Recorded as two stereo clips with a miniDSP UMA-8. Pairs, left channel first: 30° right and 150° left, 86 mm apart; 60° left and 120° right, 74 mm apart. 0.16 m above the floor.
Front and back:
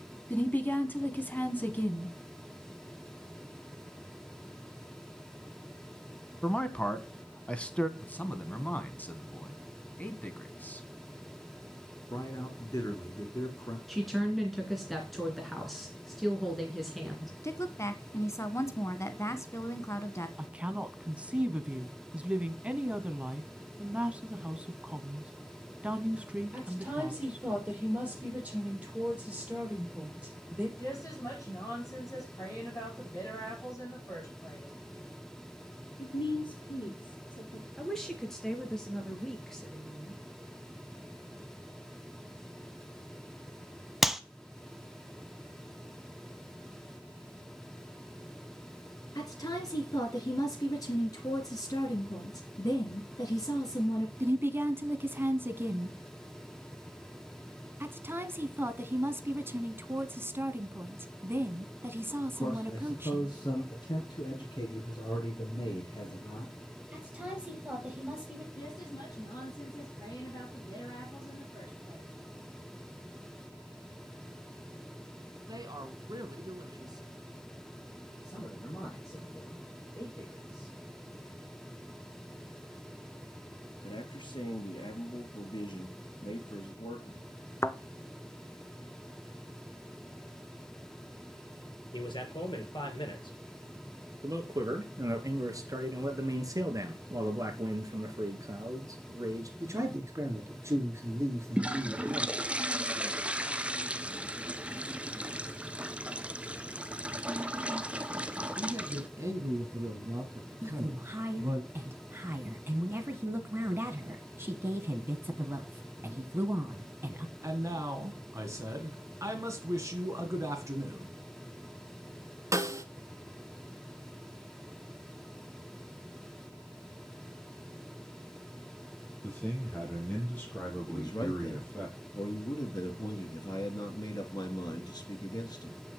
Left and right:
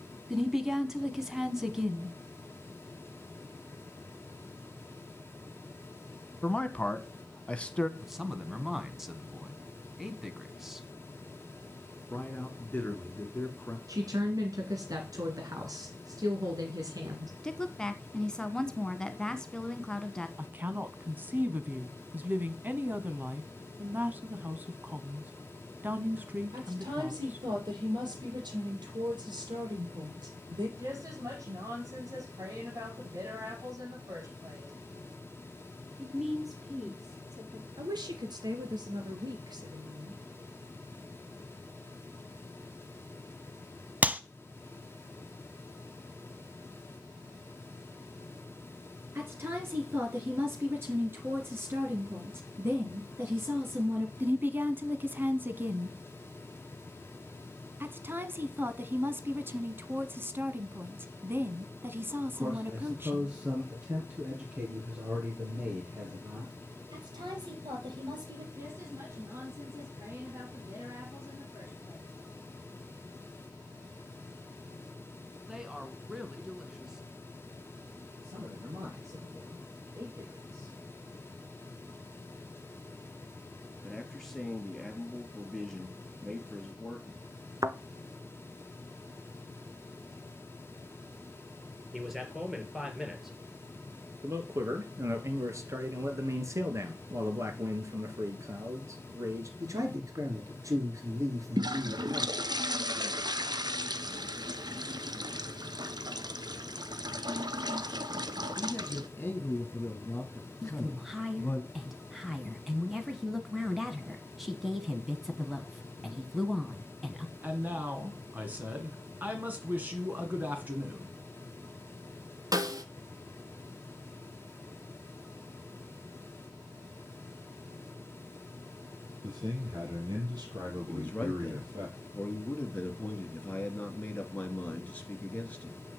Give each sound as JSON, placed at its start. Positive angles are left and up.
{"t": 0.3, "sound": "a woman speaking", "azimuth_deg": -45, "distance_m": 1.4}
{"t": 6.4, "sound": "a man speaking", "azimuth_deg": 20, "distance_m": 1.1}
{"t": 8.0, "sound": "a man speaking", "azimuth_deg": -40, "distance_m": 1.2}
{"t": 12.1, "sound": "a man speaking", "azimuth_deg": 0, "distance_m": 2.5}
{"t": 13.9, "sound": "a woman speaking", "azimuth_deg": -120, "distance_m": 2.0}
{"t": 17.4, "sound": "a woman speaking", "azimuth_deg": -15, "distance_m": 1.2}
{"t": 20.4, "sound": "a woman speaking", "azimuth_deg": -150, "distance_m": 1.1}
{"t": 26.5, "sound": "a woman speaking", "azimuth_deg": -135, "distance_m": 5.0}
{"t": 30.8, "sound": "a woman speaking", "azimuth_deg": -80, "distance_m": 7.0}
{"t": 36.0, "sound": "a woman speaking", "azimuth_deg": -35, "distance_m": 3.5}
{"t": 37.8, "sound": "a woman speaking", "azimuth_deg": -115, "distance_m": 3.0}
{"t": 44.0, "sound": "a clap", "azimuth_deg": -125, "distance_m": 0.8}
{"t": 49.1, "sound": "a woman speaking", "azimuth_deg": -65, "distance_m": 2.5}
{"t": 54.2, "sound": "a woman speaking", "azimuth_deg": -170, "distance_m": 1.2}
{"t": 57.8, "sound": "a woman speaking", "azimuth_deg": -165, "distance_m": 1.2}
{"t": 62.3, "sound": "a man speaking", "azimuth_deg": -60, "distance_m": 3.0}
{"t": 66.9, "sound": "a woman speaking", "azimuth_deg": -135, "distance_m": 5.5}
{"t": 68.5, "sound": "a woman speaking", "azimuth_deg": -70, "distance_m": 5.5}
{"t": 75.5, "sound": "a woman speaking", "azimuth_deg": 160, "distance_m": 1.6}
{"t": 78.1, "sound": "a man speaking", "azimuth_deg": -80, "distance_m": 4.0}
{"t": 83.8, "sound": "a man speaking", "azimuth_deg": -25, "distance_m": 3.0}
{"t": 87.6, "sound": "a thud", "azimuth_deg": -85, "distance_m": 0.8}
{"t": 91.9, "sound": "a man speaking", "azimuth_deg": -35, "distance_m": 3.5}
{"t": 94.2, "sound": "a man speaking", "azimuth_deg": -165, "distance_m": 2.5}
{"t": 99.6, "sound": "a man speaking", "azimuth_deg": -160, "distance_m": 3.0}
{"t": 101.6, "sound": "a toilet flushing", "azimuth_deg": -135, "distance_m": 0.7}
{"t": 108.6, "sound": "a man speaking", "azimuth_deg": 110, "distance_m": 2.0}
{"t": 110.6, "sound": "a woman speaking", "azimuth_deg": 150, "distance_m": 1.2}
{"t": 117.4, "sound": "a man speaking", "azimuth_deg": 180, "distance_m": 2.0}
{"t": 122.5, "sound": "a snare drum", "azimuth_deg": -160, "distance_m": 1.0}
{"t": 129.2, "sound": "a man speaking", "azimuth_deg": -100, "distance_m": 5.0}
{"t": 130.9, "sound": "a man speaking", "azimuth_deg": -5, "distance_m": 2.0}